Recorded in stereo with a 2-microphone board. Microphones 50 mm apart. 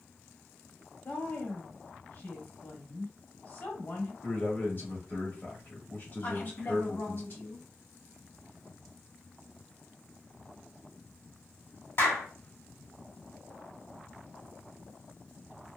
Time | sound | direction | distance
1.1 | a woman speaking | 45° left (ahead or behind) | 1.4 m
4.2 | a man speaking | 40° left (ahead or behind) | 1.5 m
6.2 | a woman speaking | 50° left (ahead or behind) | 1.6 m
12.0 | a clap | 55° left (ahead or behind) | 1.8 m